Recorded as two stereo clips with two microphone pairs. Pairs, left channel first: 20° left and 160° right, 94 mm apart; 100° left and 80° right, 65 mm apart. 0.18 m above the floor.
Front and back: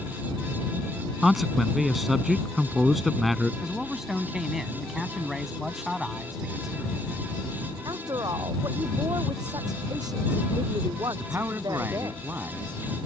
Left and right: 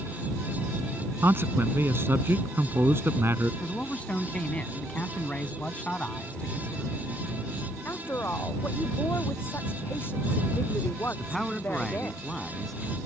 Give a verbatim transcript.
Consequently, a subject composed of matter. As Wolverstone came in, the captain raised bloodshot eyes to consider him. After all, what you bore with such patience and dignity once... The power of variety lies in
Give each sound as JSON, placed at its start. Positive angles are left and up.
{"t": 1.2, "sound": "a man speaking", "azimuth_deg": -70}
{"t": 3.6, "sound": "a man speaking", "azimuth_deg": 120}
{"t": 7.8, "sound": "a woman speaking", "azimuth_deg": 155}
{"t": 11.2, "sound": "a man speaking", "azimuth_deg": 180}